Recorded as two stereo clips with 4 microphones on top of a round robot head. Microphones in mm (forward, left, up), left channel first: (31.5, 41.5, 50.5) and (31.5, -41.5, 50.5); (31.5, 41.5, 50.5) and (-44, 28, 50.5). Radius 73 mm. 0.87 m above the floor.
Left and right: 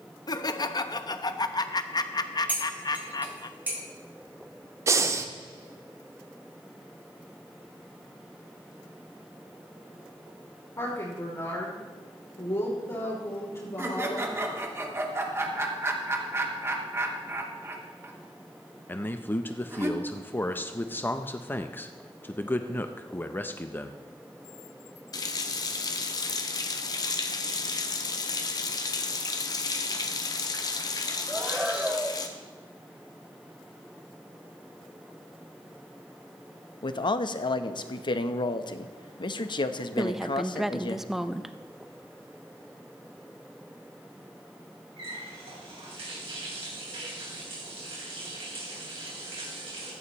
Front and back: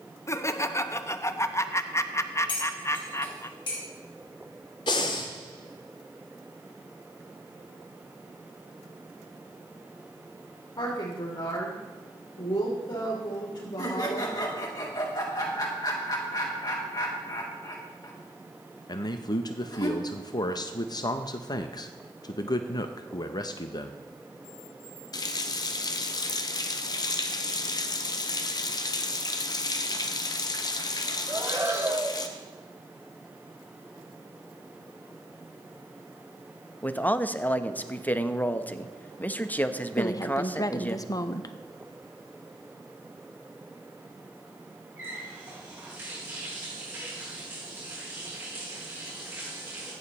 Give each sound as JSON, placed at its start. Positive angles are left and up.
{"t": 0.3, "sound": "laughter", "azimuth_deg": 60, "distance_m": 1.0}
{"t": 2.5, "sound": "cutlery clinking", "azimuth_deg": -20, "distance_m": 3.0}
{"t": 4.9, "sound": "breathing", "azimuth_deg": -35, "distance_m": 0.8}
{"t": 10.8, "sound": "a woman speaking", "azimuth_deg": 40, "distance_m": 3.0}
{"t": 13.8, "sound": "laughter", "azimuth_deg": -35, "distance_m": 2.5}
{"t": 18.9, "sound": "a man speaking", "azimuth_deg": 25, "distance_m": 0.6}
{"t": 25.1, "sound": "a running tap", "azimuth_deg": 45, "distance_m": 1.0}
{"t": 31.3, "sound": "breathing", "azimuth_deg": -160, "distance_m": 0.7}
{"t": 36.8, "sound": "a man speaking", "azimuth_deg": 75, "distance_m": 0.8}
{"t": 40.0, "sound": "a woman speaking", "azimuth_deg": -5, "distance_m": 0.8}
{"t": 45.0, "sound": "a running tap", "azimuth_deg": -105, "distance_m": 4.0}